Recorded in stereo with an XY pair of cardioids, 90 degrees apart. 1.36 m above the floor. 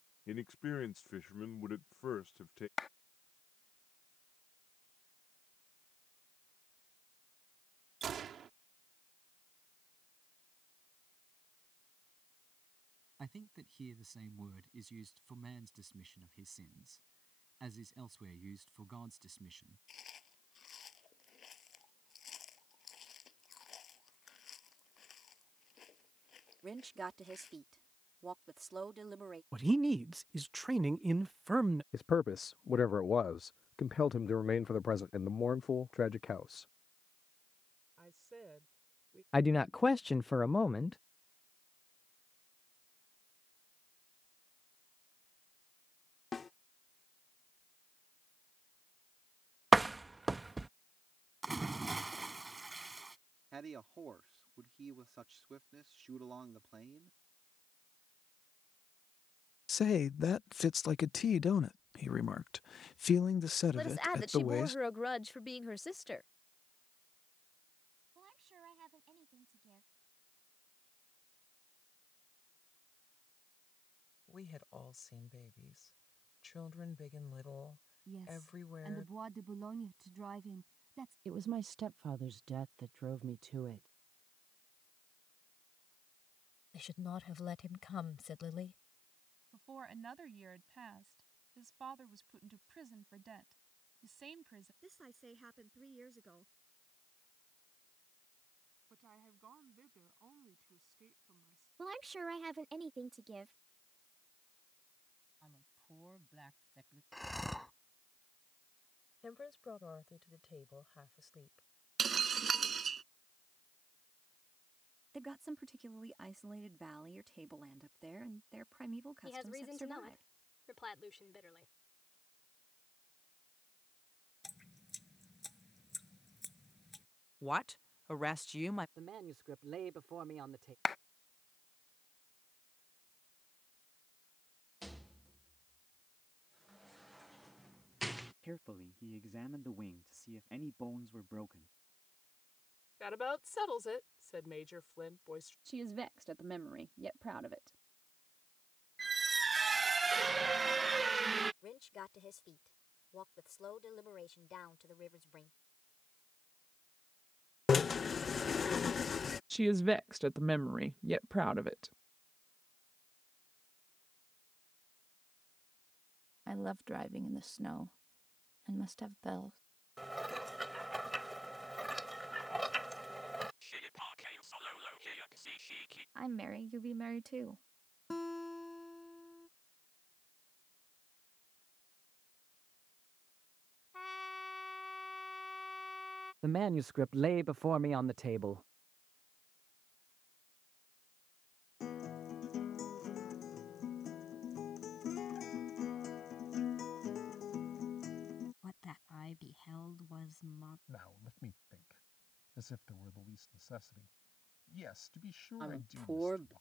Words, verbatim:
Inexperienced fishermen would at first have taken I think that here the same word is used for man's dismission of his sins, as is elsewhere used for God's dismission. Wrench got to his feet, walked with slow deliberation. What he needs is training in firmness. His purpose, whatever it was, compelled him to remain for the present in the mournful, tragic house. I said, we... I do not question for a moment Had he a horse, would he with such swiftness shoot along the plain? Say, that fits like a T, don't it? He remarked, feeling the set Let of it at the waist. Let us add that she bore her a grudge for being her sister. Well, I'm sure I haven't anything to give. We had all seen babies, children big and little, yes, everywhere. And the Bois de Boulogne to drive in. That's it was my stepfather's death that drove me to it. They should not have let him come, said Lily. Before another year had passed, his father was put into prison for debt. The same prison. This, I say, happened three years ago. But I have gone thither only to escape from my... Well, I'm sure I haven't anything to give. I'm a poor black feckless... Temperance brought Arthur to the table, half asleep. They've got some particularly isolated valley or tableland up there, and their primeval customs have survived. He has reason to not, replied Lucian bitterly. What? Arrest you, my... The manuscript lay before me on the table. Carefully, he examined the wing to see if any bones were broken. That about settles it, said Major Flint boisterously. She is vexed at the memory, yet proud of it. Wrench got to his feet, walked with slow deliberation down to the river's brink. She is vexed at the memory, yet proud of it. I love driving in the snow, and must have bells. I'm Mary, you be Mary too. The manuscript lay before me on the table. What that I beheld was my... Now, let me think, as if there were the least necessity. Yes, to be sure I'm I do. Poor...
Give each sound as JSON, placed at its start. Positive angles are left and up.
{"t": 0.3, "sound": "a man speaking", "azimuth_deg": 70}
{"t": 2.8, "sound": "a clap", "azimuth_deg": 40}
{"t": 8.0, "sound": "a gunshot", "azimuth_deg": -65}
{"t": 13.2, "sound": "a man speaking", "azimuth_deg": -40}
{"t": 19.9, "sound": "chewing", "azimuth_deg": 55}
{"t": 26.6, "sound": "a woman speaking", "azimuth_deg": -40}
{"t": 29.5, "sound": "a man speaking", "azimuth_deg": -20}
{"t": 31.9, "sound": "a man speaking", "azimuth_deg": 45}
{"t": 38.0, "sound": "a woman speaking", "azimuth_deg": -30}
{"t": 39.3, "sound": "a man speaking", "azimuth_deg": 20}
{"t": 46.3, "sound": "a snare drum", "azimuth_deg": 35}
{"t": 49.7, "sound": "a door slam", "azimuth_deg": -25}
{"t": 51.4, "sound": "a splash", "azimuth_deg": -25}
{"t": 53.5, "sound": "a man speaking", "azimuth_deg": -50}
{"t": 59.7, "sound": "a man speaking", "azimuth_deg": 55}
{"t": 63.8, "sound": "a woman speaking", "azimuth_deg": 20}
{"t": 68.2, "sound": "a woman speaking", "azimuth_deg": -65}
{"t": 74.3, "sound": "a woman speaking", "azimuth_deg": 45}
{"t": 78.1, "sound": "a woman speaking", "azimuth_deg": -45}
{"t": 81.2, "sound": "a woman speaking", "azimuth_deg": -70}
{"t": 86.7, "sound": "a woman speaking", "azimuth_deg": 60}
{"t": 89.5, "sound": "a woman speaking", "azimuth_deg": -50}
{"t": 94.8, "sound": "a woman speaking", "azimuth_deg": -30}
{"t": 98.9, "sound": "a woman speaking", "azimuth_deg": -60}
{"t": 101.8, "sound": "a woman speaking", "azimuth_deg": -35}
{"t": 105.4, "sound": "a woman speaking", "azimuth_deg": -15}
{"t": 107.1, "sound": "breathing", "azimuth_deg": 0}
{"t": 109.2, "sound": "a woman speaking", "azimuth_deg": 30}
{"t": 112.0, "sound": "breaking glass", "azimuth_deg": -50}
{"t": 115.1, "sound": "a woman speaking", "azimuth_deg": -20}
{"t": 119.2, "sound": "a woman speaking", "azimuth_deg": 25}
{"t": 124.4, "sound": "dripping", "azimuth_deg": 15}
{"t": 127.4, "sound": "a woman speaking", "azimuth_deg": 0}
{"t": 129.0, "sound": "a man speaking", "azimuth_deg": -70}
{"t": 130.8, "sound": "a clap", "azimuth_deg": 40}
{"t": 134.8, "sound": "a rattle", "azimuth_deg": -10}
{"t": 138.4, "sound": "a man speaking", "azimuth_deg": -10}
{"t": 143.0, "sound": "a woman speaking", "azimuth_deg": 30}
{"t": 145.7, "sound": "a woman speaking", "azimuth_deg": -40}
{"t": 149.0, "sound": "a squeak", "azimuth_deg": -35}
{"t": 151.6, "sound": "a woman speaking", "azimuth_deg": 65}
{"t": 157.7, "sound": "a drill", "azimuth_deg": 40}
{"t": 159.5, "sound": "a woman speaking", "azimuth_deg": -15}
{"t": 166.5, "sound": "a woman speaking", "azimuth_deg": -20}
{"t": 170.0, "sound": "dishes clattering", "azimuth_deg": -10}
{"t": 173.6, "sound": "whispering", "azimuth_deg": 0}
{"t": 176.2, "sound": "a woman speaking", "azimuth_deg": -50}
{"t": 178.1, "sound": "a guitar", "azimuth_deg": 10}
{"t": 183.9, "sound": "a trumpet", "azimuth_deg": 15}
{"t": 186.4, "sound": "a man speaking", "azimuth_deg": -55}
{"t": 191.8, "sound": "a guitar", "azimuth_deg": 65}
{"t": 198.6, "sound": "a woman speaking", "azimuth_deg": 50}
{"t": 200.9, "sound": "a man speaking", "azimuth_deg": 65}
{"t": 205.6, "sound": "a woman speaking", "azimuth_deg": -25}